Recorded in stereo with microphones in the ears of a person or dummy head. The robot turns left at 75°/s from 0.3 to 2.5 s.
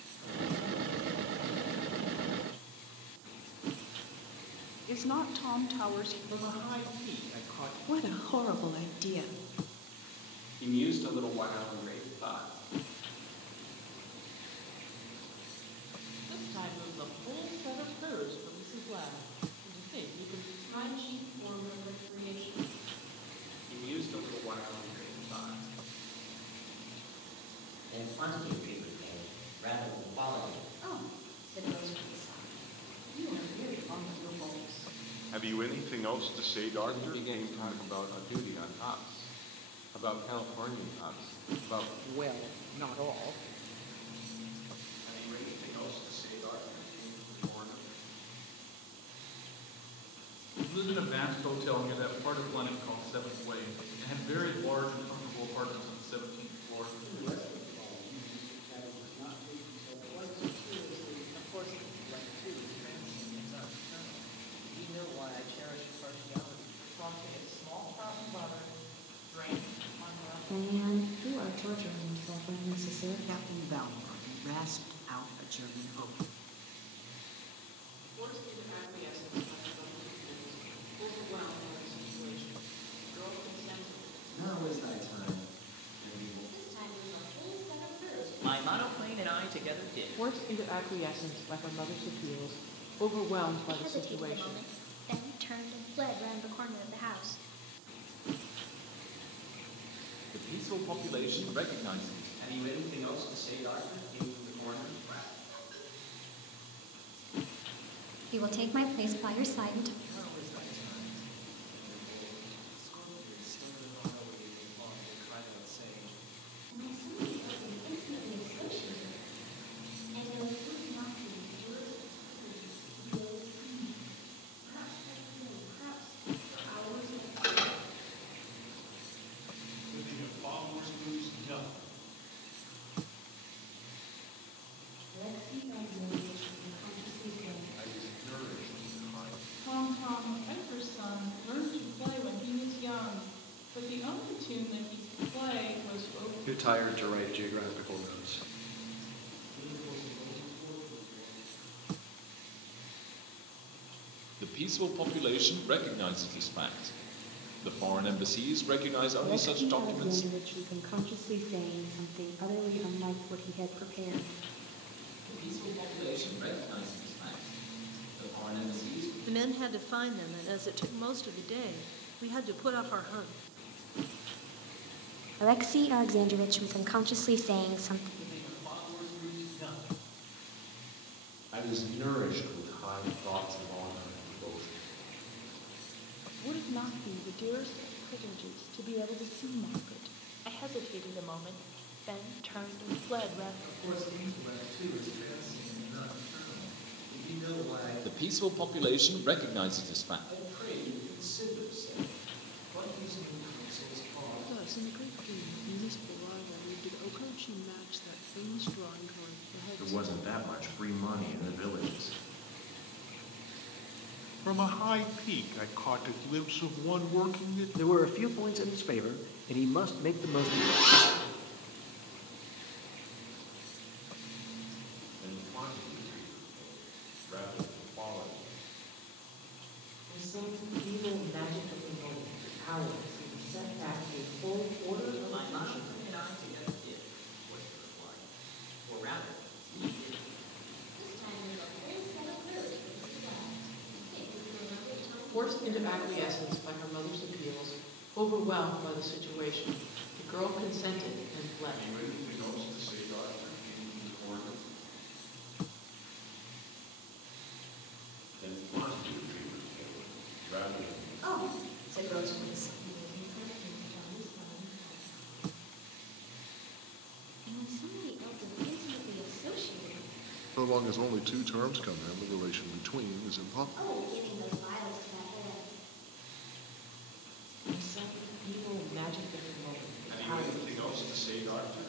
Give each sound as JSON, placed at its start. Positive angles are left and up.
{"t": 4.9, "sound": "a woman speaking", "side_deg": 80, "distance_m": 0.8}
{"t": 6.3, "sound": "a man speaking", "side_deg": -55, "distance_m": 0.8}
{"t": 7.9, "sound": "a woman speaking", "side_deg": 70, "distance_m": 0.8}
{"t": 10.6, "sound": "a man speaking", "side_deg": 30, "distance_m": 2.5}
{"t": 16.3, "sound": "a woman speaking", "side_deg": -20, "distance_m": 1.2}
{"t": 20.5, "sound": "a woman speaking", "side_deg": -90, "distance_m": 5.5}
{"t": 23.7, "sound": "a man speaking", "side_deg": -5, "distance_m": 3.5}
{"t": 27.9, "sound": "a man speaking", "side_deg": -65, "distance_m": 5.5}
{"t": 30.8, "sound": "a woman speaking", "side_deg": -20, "distance_m": 2.5}
{"t": 35.3, "sound": "a man speaking", "side_deg": -5, "distance_m": 0.9}
{"t": 36.9, "sound": "a man speaking", "side_deg": 30, "distance_m": 1.0}
{"t": 42.0, "sound": "a woman speaking", "side_deg": -35, "distance_m": 0.5}
{"t": 45.0, "sound": "a man speaking", "side_deg": -85, "distance_m": 5.5}
{"t": 50.7, "sound": "a man speaking", "side_deg": 70, "distance_m": 1.7}
{"t": 57.0, "sound": "a man speaking", "side_deg": 20, "distance_m": 4.0}
{"t": 61.3, "sound": "a man speaking", "side_deg": 10, "distance_m": 2.5}
{"t": 67.0, "sound": "a woman speaking", "side_deg": 5, "distance_m": 3.5}
{"t": 70.5, "sound": "a woman speaking", "side_deg": -20, "distance_m": 0.7}
{"t": 73.3, "sound": "a man speaking", "side_deg": -70, "distance_m": 1.1}
{"t": 78.2, "sound": "a woman speaking", "side_deg": -40, "distance_m": 5.5}
{"t": 84.3, "sound": "a man speaking", "side_deg": -85, "distance_m": 4.5}
{"t": 86.5, "sound": "a woman speaking", "side_deg": -60, "distance_m": 3.5}
{"t": 88.4, "sound": "a man speaking", "side_deg": -40, "distance_m": 1.1}
{"t": 90.2, "sound": "a woman speaking", "side_deg": 25, "distance_m": 0.6}
{"t": 93.7, "sound": "a woman speaking", "side_deg": -55, "distance_m": 0.9}
{"t": 100.3, "sound": "a man speaking", "side_deg": -10, "distance_m": 1.0}
{"t": 102.4, "sound": "a man speaking", "side_deg": -80, "distance_m": 4.5}
{"t": 105.1, "sound": "laughter", "side_deg": -85, "distance_m": 6.0}
{"t": 108.3, "sound": "a woman speaking", "side_deg": -85, "distance_m": 1.0}
{"t": 110.0, "sound": "a man speaking", "side_deg": -80, "distance_m": 2.0}
{"t": 116.7, "sound": "a woman speaking", "side_deg": -50, "distance_m": 5.5}
{"t": 120.6, "sound": "a woman speaking", "side_deg": -55, "distance_m": 4.0}
{"t": 127.4, "sound": "an alarm", "side_deg": 10, "distance_m": 2.0}
{"t": 129.9, "sound": "a man speaking", "side_deg": -45, "distance_m": 3.5}
{"t": 135.1, "sound": "a woman speaking", "side_deg": -65, "distance_m": 4.5}
{"t": 137.8, "sound": "a man speaking", "side_deg": 5, "distance_m": 2.0}
{"t": 139.6, "sound": "a woman speaking", "side_deg": 30, "distance_m": 2.5}
{"t": 146.5, "sound": "a man speaking", "side_deg": -35, "distance_m": 1.1}
{"t": 149.5, "sound": "a man speaking", "side_deg": -45, "distance_m": 4.0}
{"t": 154.4, "sound": "a man speaking", "side_deg": -50, "distance_m": 1.0}
{"t": 159.2, "sound": "a woman speaking", "side_deg": -35, "distance_m": 0.6}
{"t": 165.2, "sound": "a man speaking", "side_deg": -80, "distance_m": 5.5}
{"t": 169.2, "sound": "a woman speaking", "side_deg": -70, "distance_m": 0.7}
{"t": 175.4, "sound": "a woman speaking", "side_deg": -75, "distance_m": 0.5}
{"t": 178.2, "sound": "a man speaking", "side_deg": 10, "distance_m": 3.5}
{"t": 181.5, "sound": "a man speaking", "side_deg": -30, "distance_m": 2.5}
{"t": 186.4, "sound": "a woman speaking", "side_deg": 30, "distance_m": 0.7}
{"t": 190.4, "sound": "a woman speaking", "side_deg": 0, "distance_m": 0.7}
{"t": 193.6, "sound": "a man speaking", "side_deg": -75, "distance_m": 5.0}
{"t": 198.0, "sound": "a man speaking", "side_deg": -25, "distance_m": 0.8}
{"t": 200.3, "sound": "a man speaking", "side_deg": -75, "distance_m": 4.5}
{"t": 204.5, "sound": "a woman speaking", "side_deg": 65, "distance_m": 0.7}
{"t": 209.8, "sound": "a man speaking", "side_deg": 75, "distance_m": 1.4}
{"t": 214.4, "sound": "a man speaking", "side_deg": 65, "distance_m": 0.6}
{"t": 217.8, "sound": "a man speaking", "side_deg": 50, "distance_m": 0.6}
{"t": 220.2, "sound": "a zipper", "side_deg": 5, "distance_m": 3.0}
{"t": 225.2, "sound": "a man speaking", "side_deg": -20, "distance_m": 3.0}
{"t": 230.1, "sound": "a woman speaking", "side_deg": -15, "distance_m": 3.0}
{"t": 235.3, "sound": "a man speaking", "side_deg": -80, "distance_m": 4.5}
{"t": 241.0, "sound": "a woman speaking", "side_deg": -55, "distance_m": 4.0}
{"t": 245.3, "sound": "a woman speaking", "side_deg": 15, "distance_m": 2.0}
{"t": 251.7, "sound": "a man speaking", "side_deg": -85, "distance_m": 3.5}
{"t": 258.4, "sound": "a man speaking", "side_deg": -50, "distance_m": 3.0}
{"t": 261.2, "sound": "a woman speaking", "side_deg": -75, "distance_m": 4.0}
{"t": 262.8, "sound": "a woman speaking", "side_deg": -35, "distance_m": 5.0}
{"t": 267.5, "sound": "a woman speaking", "side_deg": -55, "distance_m": 1.0}
{"t": 270.6, "sound": "a man speaking", "side_deg": -80, "distance_m": 0.6}
{"t": 273.8, "sound": "a woman speaking", "side_deg": -60, "distance_m": 4.5}
{"t": 277.7, "sound": "a woman speaking", "side_deg": -35, "distance_m": 2.0}
{"t": 280.1, "sound": "a man speaking", "side_deg": -80, "distance_m": 2.5}